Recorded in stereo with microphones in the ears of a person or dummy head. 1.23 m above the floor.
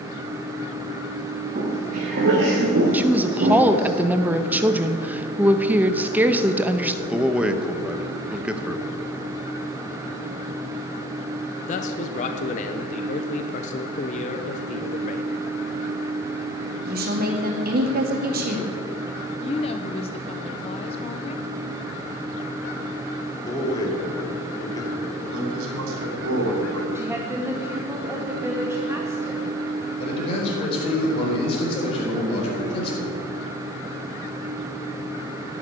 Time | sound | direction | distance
1.6 | footsteps | 45° right (ahead or behind) | 2.5 m
2.9 | a woman speaking | 15° right (ahead or behind) | 0.9 m
7.1 | a man speaking | 10° right (ahead or behind) | 1.1 m
11.7 | a man speaking | 40° left (ahead or behind) | 0.6 m
16.9 | a woman speaking | 45° right (ahead or behind) | 1.9 m
19.4 | a woman speaking | 35° left (ahead or behind) | 0.8 m
23.4 | a man speaking | 15° left (ahead or behind) | 3 m
25.2 | a man speaking | 85° right | 3 m
26.9 | a woman speaking | 10° right (ahead or behind) | 2 m
30.0 | a man speaking | 30° left (ahead or behind) | 4.5 m